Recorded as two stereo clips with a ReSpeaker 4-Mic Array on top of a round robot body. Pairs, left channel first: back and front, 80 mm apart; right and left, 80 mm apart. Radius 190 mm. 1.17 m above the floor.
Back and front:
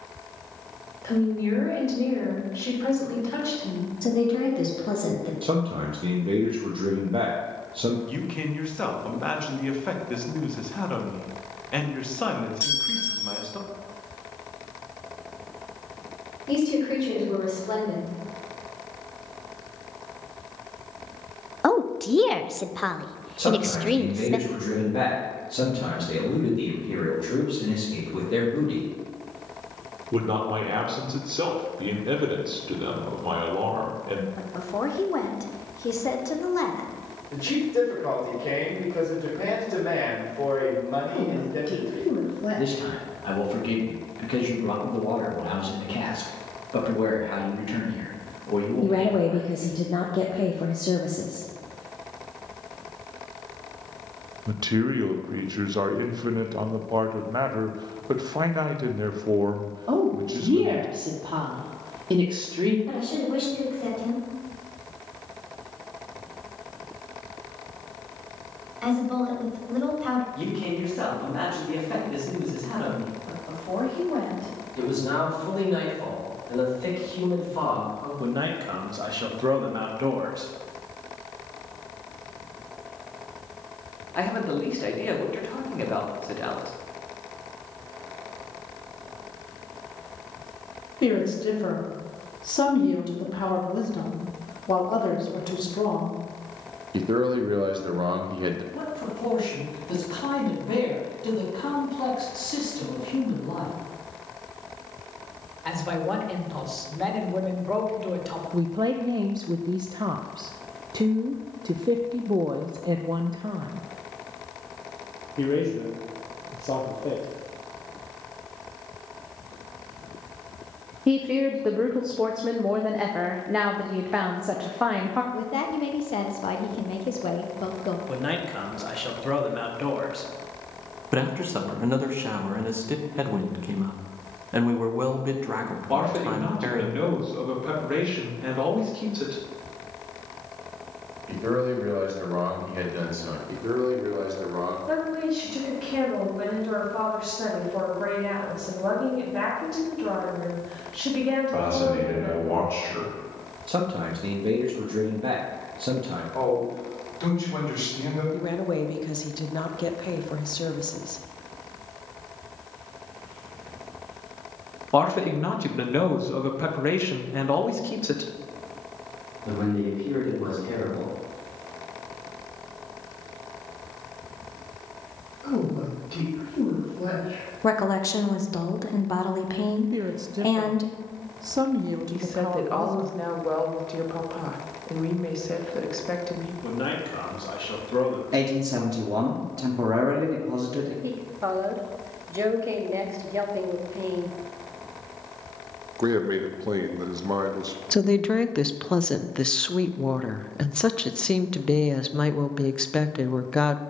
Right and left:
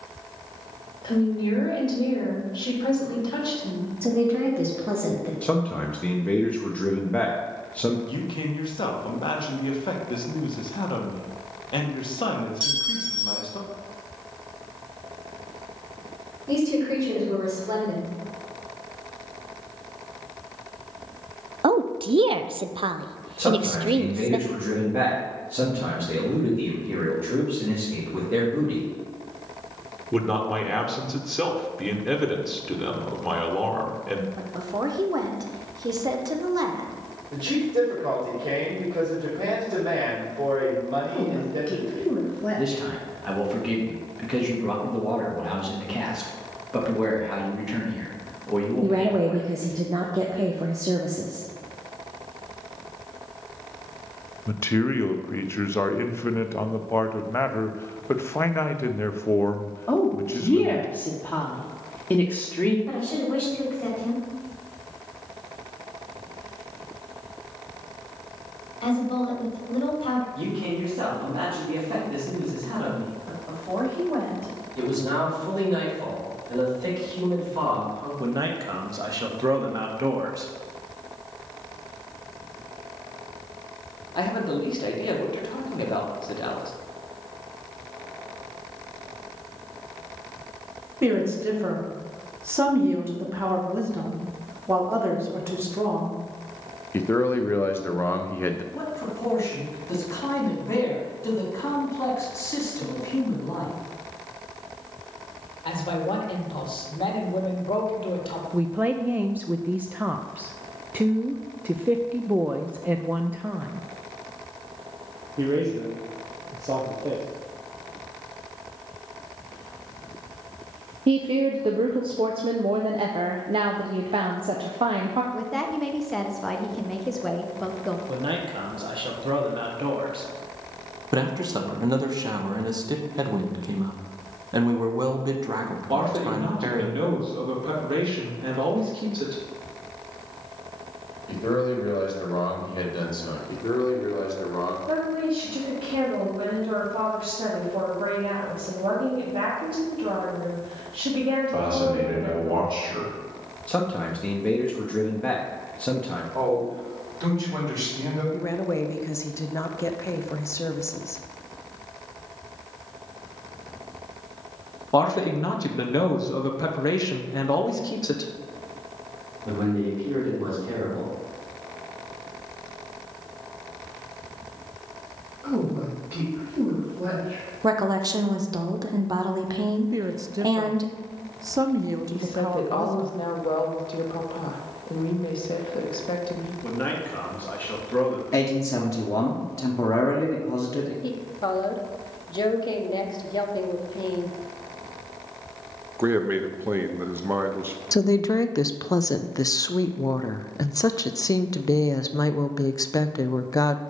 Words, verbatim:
Coming nearer and nearer, she presently touched him. So they dragged this pleasant th- Sometimes the invaders were driven back. Some You can yourself imagine the effect this news has had on me, and your silence increases my astonishment. These two creatures were resplendent. Oh dear, said Polly. Sometimes the invaders were driven back. Sometimes they eluded the Imperial troops and escaped with their booty. Would not my absence itself be an evidence to them of my alarm? And but before he went, he said to the lad, the chief difficulty came because of Japan's demand for a money indemnity. This time, I will forgive you, because you brought me the water when I was in the cask. But beware how you return here, or you will... He ran away because he did not get paid for his services. Material creatures are infinite on the part of matter, but finite in their form. Oh, which is dear, said Polly, in extreme... I should wish to accept him as a bullet with little power. You can yourself imagine the effect this news has had on me. But before he went... It was now fully nightfall, and a thick humid fog. When night comes, I shall throw them outdoors. I haven't the least idea what you're talking about, said Alice. Spirits differ. Some yield to the power of wisdom, while others are too strong. He thoroughly realized the wrong he had... What proportion does climate bear to the complex system of human life? As by one impulse, men and women broke into a top. We played games with these tops, two to fifty boys at one time. He raised them and saw her fit. He feared the brutal sportsman more than ever, now that he had found such a fine partner. With that, he may be satisfied he can make his way both go. When night comes, I shall throw them outdoors. But after supper, another shower and a stiff headwind came up, and we were well bedraggled by the time Harry knows of a preparation and always keeps it. He thoroughly realized the wrong he had done so. He thoroughly realized the wrong. Luckily, she took a candle and went into her father's study for a great atlas, and lugging it back into the drawing room, she began to... Fascinated, I watched her. Sometimes the invaders were driven back. Sometimes... Oh, don't you understand that? He ran away because he did not get paid for his services. Marfa Ignatievna knows of a preparation and always keeps it. And when they appeared, it was terrible. Oh, what deep human flesh. Recollection was dulled and bodily pain. Spirits differ. And some yield to the power. That all is now well with dear Papa, and we may set to expect to be. When night comes, I shall throw them. eighteen seventy-one, temporarily deposited. A peak followed. Joe came next, yelping with pain. Graham made it plain that his mind was... So they drank this pleasant, this sweet water, and such it seemed to be as might well be expected where God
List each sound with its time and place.
1.0 s a woman speaking: 125° right, 1.7 m
4.0 s a woman speaking: 150° left, 2 m
5.4 s a man speaking: 15° right, 0.7 m
8.1 s a man speaking: 105° right, 1.4 m
12.6 s a clink: 120° left, 3 m
16.5 s a woman speaking: 140° left, 3.5 m
21.6 s a woman speaking: 90° left, 0.5 m
23.4 s a man speaking: 155° left, 2 m
30.1 s a man speaking: 5° left, 1.2 m
34.4 s a woman speaking: 130° left, 1.3 m
37.3 s a man speaking: 125° left, 3.5 m
41.1 s a woman speaking: 165° right, 1.8 m
42.6 s a man speaking: 175° left, 1.6 m
48.8 s a woman speaking: 140° left, 0.6 m
54.5 s a man speaking: 35° right, 0.8 m
59.9 s a woman speaking: 25° right, 1.0 m
62.9 s a woman speaking: 160° right, 3 m
68.8 s a woman speaking: 80° right, 1.9 m
70.3 s a man speaking: 100° left, 2 m
73.3 s a woman speaking: 155° left, 3.5 m
74.8 s a man speaking: 135° left, 4 m
78.2 s a man speaking: 45° left, 1.0 m
84.2 s a man speaking: 110° right, 1.6 m
91.0 s a woman speaking: 150° left, 1.8 m
96.9 s a man speaking: 25° right, 0.5 m
98.7 s a man speaking: 150° right, 2.5 m
105.7 s a man speaking: 90° right, 1.7 m
108.5 s a woman speaking: 25° left, 0.6 m
115.4 s a man speaking: 135° left, 1.1 m
121.1 s a woman speaking: 80° left, 0.6 m
125.3 s a woman speaking: straight behind, 0.5 m
128.1 s a man speaking: 90° left, 1.5 m
131.1 s a man speaking: 60° left, 1.0 m
135.9 s a man speaking: 75° left, 2.5 m
141.3 s a man speaking: 65° right, 1.7 m
143.5 s a man speaking: 50° right, 1.1 m
144.9 s a woman speaking: 90° left, 2.0 m
151.5 s a man speaking: 115° left, 3 m
153.7 s a man speaking: 15° right, 0.7 m
156.3 s a man speaking: 135° left, 4 m
158.3 s a woman speaking: 145° right, 0.9 m
164.9 s a man speaking: 125° right, 1.0 m
169.4 s a man speaking: 140° left, 3.5 m
175.4 s a woman speaking: 155° left, 2.5 m
177.6 s a woman speaking: 130° left, 1.0 m
179.9 s a woman speaking: 40° left, 0.7 m
182.1 s a woman speaking: 95° right, 1.4 m
186.6 s a man speaking: 160° right, 1.9 m
188.3 s a man speaking: 45° right, 1.1 m
191.0 s a woman speaking: 55° right, 1.0 m
196.0 s a man speaking: 30° left, 0.9 m
197.9 s a woman speaking: 105° right, 0.7 m